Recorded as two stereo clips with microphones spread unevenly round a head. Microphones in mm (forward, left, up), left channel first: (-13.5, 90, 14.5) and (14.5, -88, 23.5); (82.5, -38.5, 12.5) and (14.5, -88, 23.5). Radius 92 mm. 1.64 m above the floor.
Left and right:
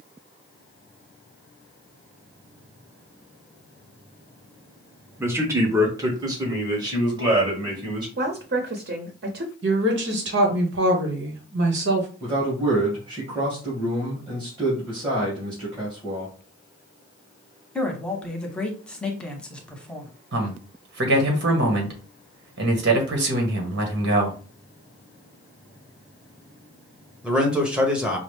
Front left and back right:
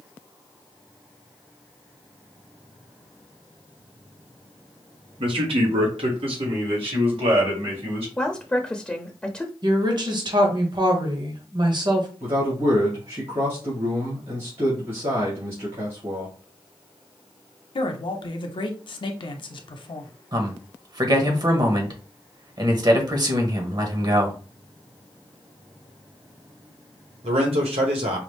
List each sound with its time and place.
5.2 s a man speaking: 160° right, 0.9 m; by 8.1 s 150° right, 2.5 m
8.2 s a woman speaking: 45° right, 0.7 m
9.6 s a woman speaking: 110° right, 1.3 m
12.2 s a man speaking: 150° right, 2 m
17.8 s a man speaking: 15° left, 0.8 m
20.3 s a man speaking: 110° right, 1.4 m
27.2 s a man speaking: 165° right, 1.2 m